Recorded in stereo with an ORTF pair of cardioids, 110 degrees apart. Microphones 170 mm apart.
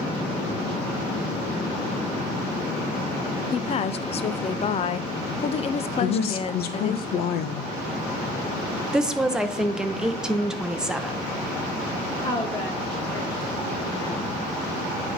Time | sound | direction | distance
3.5 | a woman speaking | 35° left | 0.6 m
6.0 | a woman speaking | 65° left | 1.1 m
8.9 | a woman speaking | 5° right | 0.9 m
12.2 | a woman speaking | 25° left | 2 m